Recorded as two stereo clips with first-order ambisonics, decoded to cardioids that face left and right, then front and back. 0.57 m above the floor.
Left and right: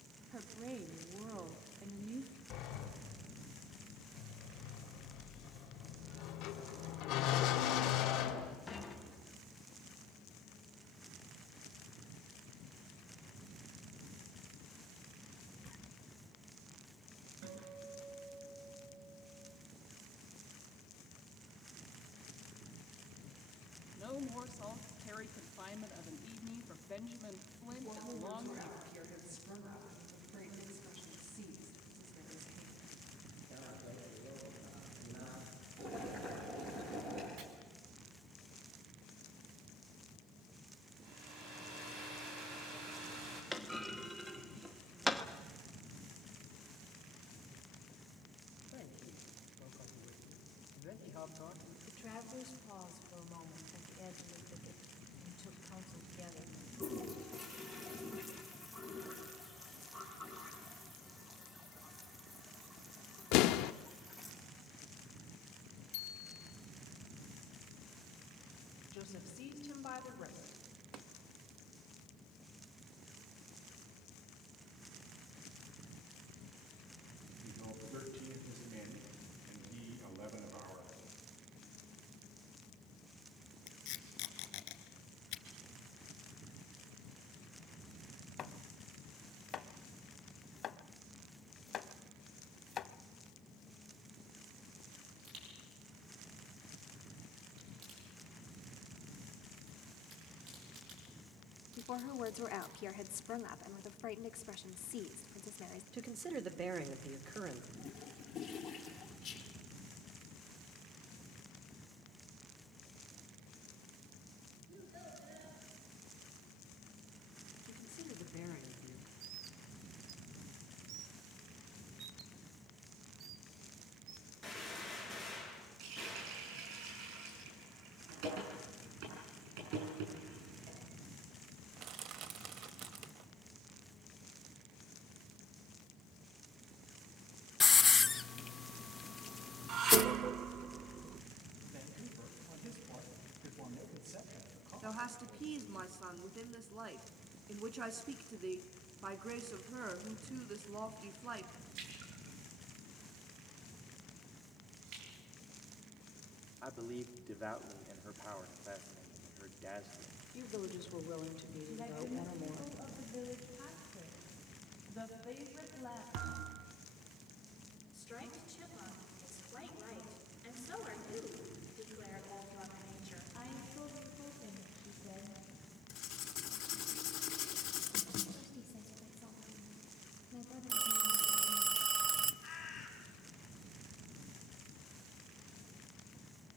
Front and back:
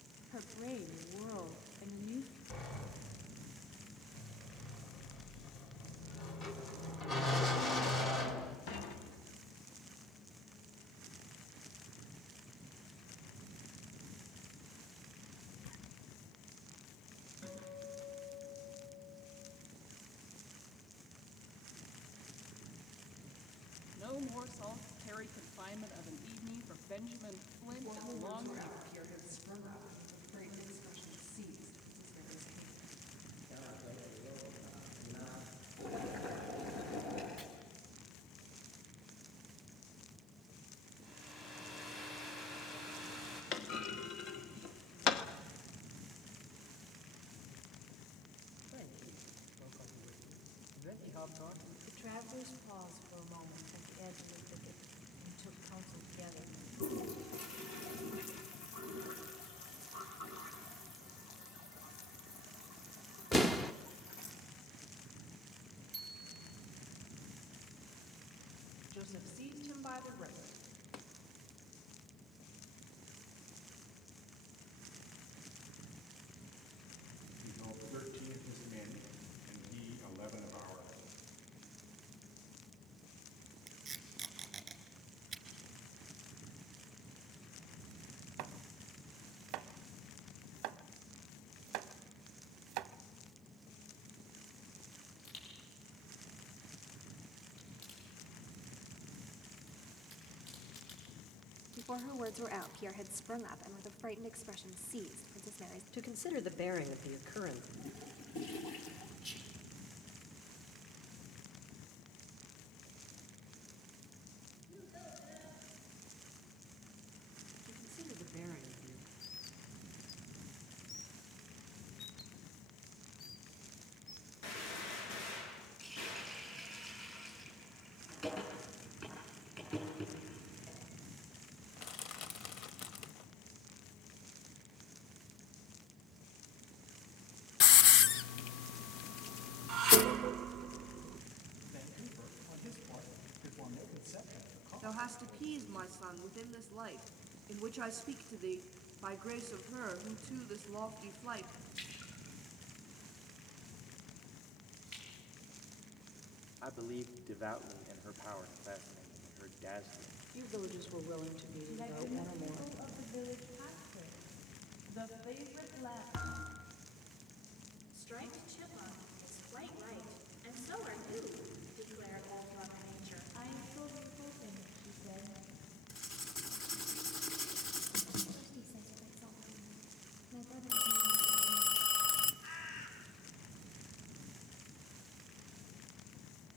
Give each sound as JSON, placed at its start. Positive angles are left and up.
{"t": 0.3, "sound": "a woman speaking", "azimuth_deg": -25, "distance_m": 1.2}
{"t": 2.5, "sound": "a sliding door", "azimuth_deg": 65, "distance_m": 2.5}
{"t": 8.7, "sound": "dishes clattering", "azimuth_deg": 10, "distance_m": 2.5}
{"t": 15.7, "sound": "footsteps", "azimuth_deg": -15, "distance_m": 3.5}
{"t": 17.4, "sound": "a guitar", "azimuth_deg": -75, "distance_m": 9.0}
{"t": 24.0, "sound": "a woman speaking", "azimuth_deg": 45, "distance_m": 0.8}
{"t": 27.7, "sound": "a woman speaking", "azimuth_deg": -30, "distance_m": 9.5}
{"t": 33.4, "sound": "a man speaking", "azimuth_deg": -45, "distance_m": 10.0}
{"t": 35.8, "sound": "boiling", "azimuth_deg": -30, "distance_m": 8.5}
{"t": 37.4, "sound": "chopping", "azimuth_deg": -65, "distance_m": 4.0}
{"t": 41.0, "sound": "a hair dryer", "azimuth_deg": -55, "distance_m": 8.5}
{"t": 43.5, "sound": "a clunk", "azimuth_deg": -5, "distance_m": 0.9}
{"t": 48.7, "sound": "a man speaking", "azimuth_deg": 55, "distance_m": 3.0}
{"t": 51.9, "sound": "a woman speaking", "azimuth_deg": 25, "distance_m": 3.0}
{"t": 56.7, "sound": "a toilet flushing", "azimuth_deg": -5, "distance_m": 7.0}
{"t": 63.3, "sound": "an explosion", "azimuth_deg": 85, "distance_m": 0.8}
{"t": 65.9, "sound": "a bicycle bell", "azimuth_deg": 100, "distance_m": 3.0}
{"t": 68.9, "sound": "a woman speaking", "azimuth_deg": 60, "distance_m": 3.0}
{"t": 70.9, "sound": "tapping", "azimuth_deg": -50, "distance_m": 1.0}
{"t": 77.4, "sound": "a man speaking", "azimuth_deg": -40, "distance_m": 5.0}
{"t": 83.7, "sound": "tape being pulled", "azimuth_deg": 110, "distance_m": 1.6}
{"t": 88.4, "sound": "chopping", "azimuth_deg": 150, "distance_m": 0.6}
{"t": 94.9, "sound": "a pop", "azimuth_deg": -40, "distance_m": 9.0}
{"t": 101.8, "sound": "a woman speaking", "azimuth_deg": 75, "distance_m": 1.0}
{"t": 105.9, "sound": "a man speaking", "azimuth_deg": -30, "distance_m": 1.3}
{"t": 107.8, "sound": "a toilet flushing", "azimuth_deg": 25, "distance_m": 4.0}
{"t": 109.2, "sound": "whispering", "azimuth_deg": 75, "distance_m": 1.5}
{"t": 114.7, "sound": "a child speaking", "azimuth_deg": -90, "distance_m": 6.0}
{"t": 117.6, "sound": "a man speaking", "azimuth_deg": 105, "distance_m": 1.6}
{"t": 119.2, "sound": "a bird", "azimuth_deg": -60, "distance_m": 1.2}
{"t": 124.4, "sound": "a gunshot", "azimuth_deg": -5, "distance_m": 6.0}
{"t": 125.8, "sound": "a running tap", "azimuth_deg": -85, "distance_m": 7.0}
{"t": 131.8, "sound": "crushing", "azimuth_deg": -45, "distance_m": 0.9}
{"t": 137.6, "sound": "a hiss", "azimuth_deg": 15, "distance_m": 0.6}
{"t": 139.7, "sound": "dishes clattering", "azimuth_deg": -135, "distance_m": 0.5}
{"t": 141.7, "sound": "a man speaking", "azimuth_deg": -35, "distance_m": 4.5}
{"t": 144.8, "sound": "a woman speaking", "azimuth_deg": -145, "distance_m": 1.2}
{"t": 151.8, "sound": "a splash", "azimuth_deg": -55, "distance_m": 5.0}
{"t": 156.6, "sound": "a man speaking", "azimuth_deg": -10, "distance_m": 1.1}
{"t": 160.3, "sound": "a woman speaking", "azimuth_deg": 60, "distance_m": 2.5}
{"t": 161.7, "sound": "a woman speaking", "azimuth_deg": 10, "distance_m": 3.0}
{"t": 166.1, "sound": "a thud", "azimuth_deg": -70, "distance_m": 1.4}
{"t": 167.9, "sound": "a woman speaking", "azimuth_deg": 15, "distance_m": 9.0}
{"t": 173.3, "sound": "a woman speaking", "azimuth_deg": 15, "distance_m": 5.0}
{"t": 175.9, "sound": "writing", "azimuth_deg": 55, "distance_m": 3.5}
{"t": 178.3, "sound": "a woman speaking", "azimuth_deg": 15, "distance_m": 10.0}
{"t": 180.7, "sound": "a phone ringing", "azimuth_deg": -55, "distance_m": 0.5}
{"t": 182.4, "sound": "a bird", "azimuth_deg": 20, "distance_m": 5.0}